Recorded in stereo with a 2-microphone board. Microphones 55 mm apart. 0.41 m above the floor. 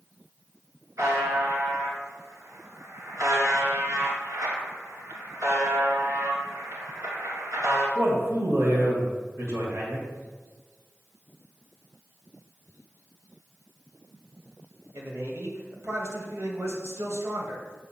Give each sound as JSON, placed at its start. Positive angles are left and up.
{"t": 1.0, "sound": "a buzzer", "side_deg": -80, "distance_m": 1.9}
{"t": 8.0, "sound": "a man speaking", "side_deg": -55, "distance_m": 1.7}
{"t": 14.9, "sound": "a man speaking", "side_deg": -60, "distance_m": 1.9}